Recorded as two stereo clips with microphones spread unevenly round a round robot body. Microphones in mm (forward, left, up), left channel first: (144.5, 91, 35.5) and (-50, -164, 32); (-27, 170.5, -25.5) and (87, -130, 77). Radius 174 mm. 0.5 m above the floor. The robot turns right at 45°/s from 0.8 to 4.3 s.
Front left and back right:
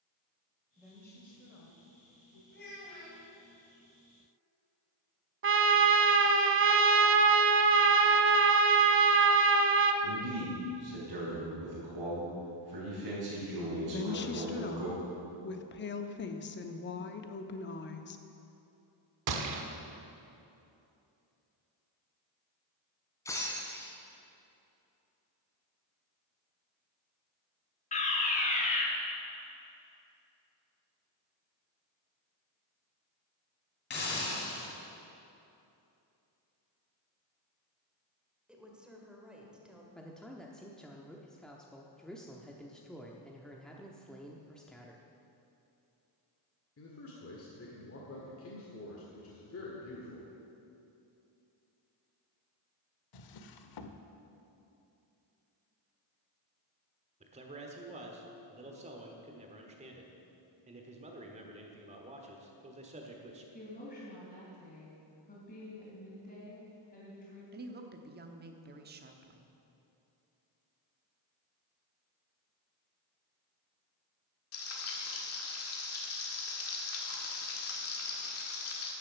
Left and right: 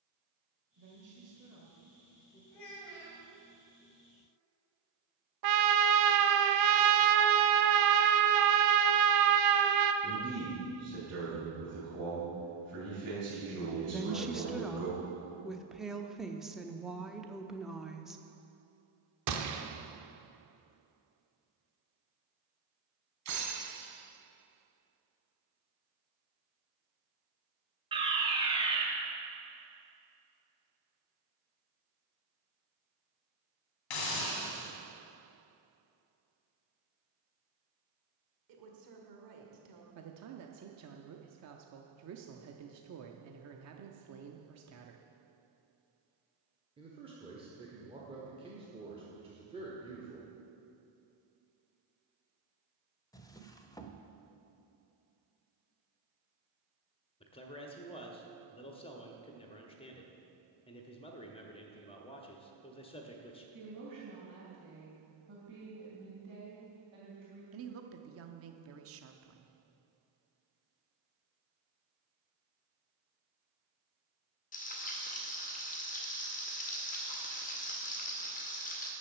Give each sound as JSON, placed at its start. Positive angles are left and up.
{"t": 0.8, "sound": "a woman speaking", "azimuth_deg": -40, "distance_m": 2.0}
{"t": 2.5, "sound": "a child speaking", "azimuth_deg": 110, "distance_m": 3.5}
{"t": 5.4, "sound": "a trumpet", "azimuth_deg": -75, "distance_m": 0.7}
{"t": 10.0, "sound": "a man speaking", "azimuth_deg": -125, "distance_m": 4.5}
{"t": 13.9, "sound": "a woman speaking", "azimuth_deg": 50, "distance_m": 0.8}
{"t": 19.3, "sound": "a gunshot", "azimuth_deg": -115, "distance_m": 1.1}
{"t": 23.2, "sound": "breaking glass", "azimuth_deg": -30, "distance_m": 2.5}
{"t": 27.9, "sound": "a fire alarm", "azimuth_deg": 30, "distance_m": 1.6}
{"t": 33.9, "sound": "a hiss", "azimuth_deg": 115, "distance_m": 2.0}
{"t": 38.5, "sound": "a woman speaking", "azimuth_deg": -40, "distance_m": 2.0}
{"t": 40.0, "sound": "a man speaking", "azimuth_deg": -35, "distance_m": 0.9}
{"t": 46.8, "sound": "a man speaking", "azimuth_deg": 15, "distance_m": 1.6}
{"t": 53.1, "sound": "a drawer", "azimuth_deg": 35, "distance_m": 0.8}
{"t": 57.2, "sound": "a man speaking", "azimuth_deg": 165, "distance_m": 1.2}
{"t": 63.5, "sound": "a woman speaking", "azimuth_deg": -5, "distance_m": 3.0}
{"t": 67.5, "sound": "a woman speaking", "azimuth_deg": -115, "distance_m": 0.9}
{"t": 74.5, "sound": "frying", "azimuth_deg": 75, "distance_m": 1.7}